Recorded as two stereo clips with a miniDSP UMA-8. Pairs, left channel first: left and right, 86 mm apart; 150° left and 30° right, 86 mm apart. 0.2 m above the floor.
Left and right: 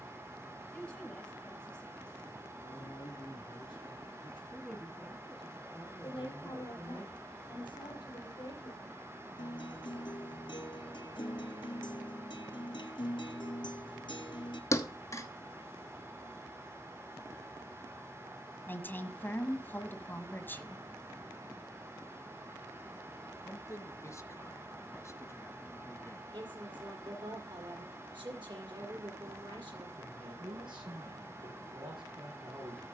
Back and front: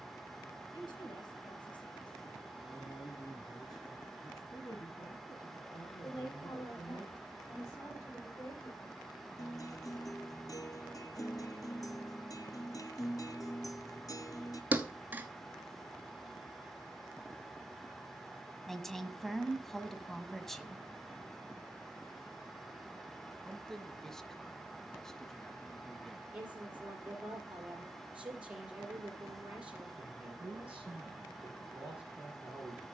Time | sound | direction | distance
0.7 | a woman speaking | 165° left | 4 m
2.6 | a man speaking | 110° left | 5 m
4.5 | a woman speaking | 175° left | 3 m
6.0 | a woman speaking | 105° left | 6 m
9.4 | a guitar | 105° left | 0.7 m
14.7 | a thud | 40° left | 1.0 m
18.7 | a woman speaking | 70° left | 1.3 m
23.4 | a man speaking | 70° left | 1.3 m
26.3 | a woman speaking | 105° right | 6 m
30.0 | a man speaking | 105° right | 5 m